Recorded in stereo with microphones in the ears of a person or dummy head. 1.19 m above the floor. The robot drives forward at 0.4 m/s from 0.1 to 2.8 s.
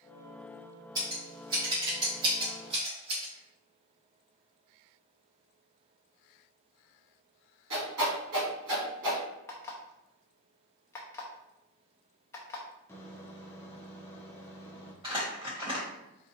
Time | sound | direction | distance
0.9 | scissors | 15° right (ahead or behind) | 1.8 m
7.7 | a whoosh | 70° right (ahead or behind) | 1.9 m
9.5 | an alarm clock | 10° left (ahead or behind) | 0.6 m
12.9 | a microwave | 5° left (ahead or behind) | 0.5 m
15.0 | crumpling | 30° right (ahead or behind) | 1.3 m